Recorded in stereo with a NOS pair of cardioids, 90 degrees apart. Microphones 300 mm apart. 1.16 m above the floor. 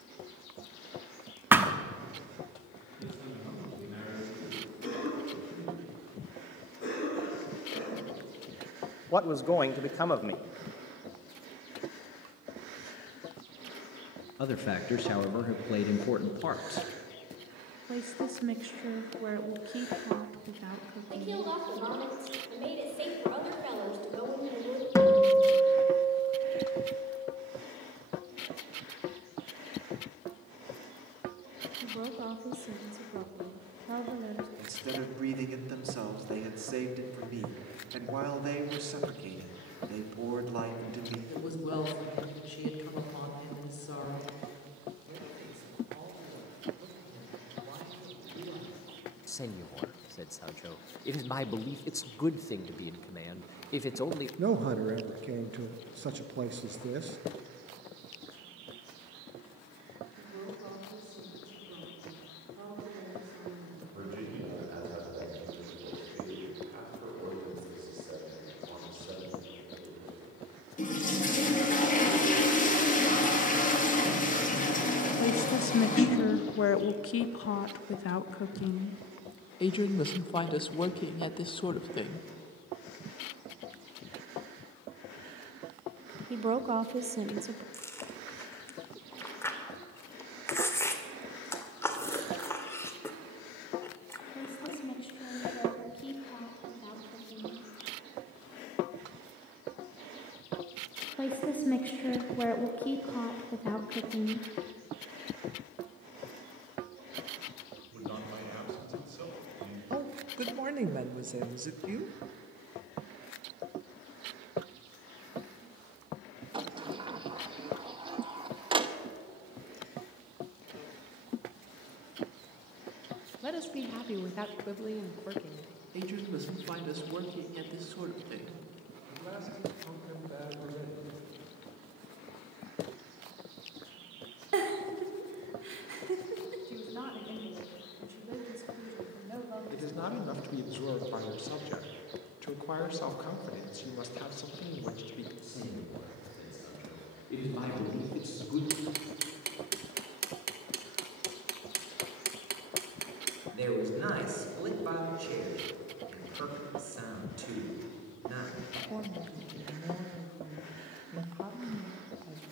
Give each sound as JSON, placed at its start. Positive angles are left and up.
{"t": 1.5, "sound": "a thud", "azimuth_deg": -5, "distance_m": 1.2}
{"t": 3.0, "sound": "a man speaking", "azimuth_deg": 5, "distance_m": 7.5}
{"t": 4.8, "sound": "a cough", "azimuth_deg": 40, "distance_m": 6.5}
{"t": 9.1, "sound": "a man speaking", "azimuth_deg": 10, "distance_m": 0.6}
{"t": 14.4, "sound": "a man speaking", "azimuth_deg": 60, "distance_m": 0.8}
{"t": 17.9, "sound": "a woman speaking", "azimuth_deg": -45, "distance_m": 1.6}
{"t": 21.1, "sound": "a woman speaking", "azimuth_deg": -20, "distance_m": 4.0}
{"t": 24.9, "sound": "a guitar", "azimuth_deg": 10, "distance_m": 1.1}
{"t": 31.8, "sound": "a woman speaking", "azimuth_deg": -35, "distance_m": 1.6}
{"t": 34.6, "sound": "a man speaking", "azimuth_deg": -60, "distance_m": 1.9}
{"t": 41.3, "sound": "a woman speaking", "azimuth_deg": 50, "distance_m": 3.0}
{"t": 45.1, "sound": "a man speaking", "azimuth_deg": -35, "distance_m": 4.0}
{"t": 49.3, "sound": "a man speaking", "azimuth_deg": 10, "distance_m": 0.5}
{"t": 54.4, "sound": "a man speaking", "azimuth_deg": -40, "distance_m": 0.9}
{"t": 60.2, "sound": "a woman speaking", "azimuth_deg": -55, "distance_m": 3.0}
{"t": 63.9, "sound": "a man speaking", "azimuth_deg": -30, "distance_m": 7.0}
{"t": 70.8, "sound": "a toilet flushing", "azimuth_deg": 25, "distance_m": 2.5}
{"t": 75.2, "sound": "a woman speaking", "azimuth_deg": 50, "distance_m": 0.9}
{"t": 79.6, "sound": "a woman speaking", "azimuth_deg": 15, "distance_m": 0.8}
{"t": 86.3, "sound": "a woman speaking", "azimuth_deg": -20, "distance_m": 0.7}
{"t": 87.7, "sound": "chewing", "azimuth_deg": 10, "distance_m": 1.7}
{"t": 94.3, "sound": "a woman speaking", "azimuth_deg": 15, "distance_m": 2.5}
{"t": 101.2, "sound": "a woman speaking", "azimuth_deg": 5, "distance_m": 1.3}
{"t": 107.9, "sound": "a man speaking", "azimuth_deg": -55, "distance_m": 4.5}
{"t": 109.9, "sound": "a woman speaking", "azimuth_deg": -30, "distance_m": 1.0}
{"t": 116.5, "sound": "a sliding door", "azimuth_deg": -15, "distance_m": 0.9}
{"t": 123.4, "sound": "a woman speaking", "azimuth_deg": 5, "distance_m": 1.1}
{"t": 125.9, "sound": "a woman speaking", "azimuth_deg": -55, "distance_m": 1.8}
{"t": 129.1, "sound": "a man speaking", "azimuth_deg": -10, "distance_m": 4.5}
{"t": 134.5, "sound": "a giggle", "azimuth_deg": -45, "distance_m": 1.9}
{"t": 136.7, "sound": "a woman speaking", "azimuth_deg": -10, "distance_m": 2.5}
{"t": 139.7, "sound": "a man speaking", "azimuth_deg": 60, "distance_m": 1.9}
{"t": 145.4, "sound": "a man speaking", "azimuth_deg": 65, "distance_m": 2.5}
{"t": 148.7, "sound": "ticking", "azimuth_deg": -35, "distance_m": 1.2}
{"t": 153.5, "sound": "a man speaking", "azimuth_deg": -55, "distance_m": 4.0}
{"t": 158.9, "sound": "a woman speaking", "azimuth_deg": -10, "distance_m": 1.5}